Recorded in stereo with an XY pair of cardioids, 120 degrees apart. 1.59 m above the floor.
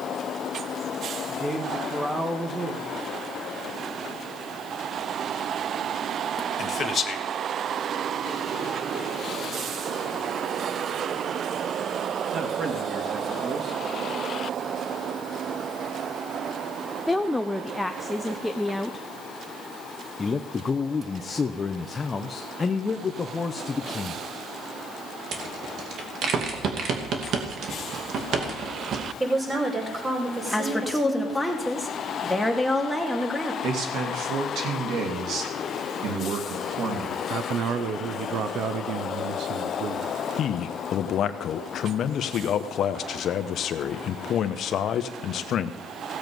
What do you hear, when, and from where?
1.3 s a man speaking: 15° right, 1.6 m
6.6 s a man speaking: 40° left, 1.2 m
12.3 s a man speaking: 45° right, 2.5 m
17.1 s a woman speaking: 5° left, 0.6 m
20.2 s a man speaking: 25° left, 0.8 m
25.3 s a rattle: 55° right, 2.5 m
29.2 s a woman speaking: 20° right, 5.5 m
30.5 s a woman speaking: 5° left, 2 m
33.6 s a man speaking: 70° right, 3 m
37.3 s a man speaking: 65° right, 0.8 m
40.4 s a man speaking: 55° left, 1.1 m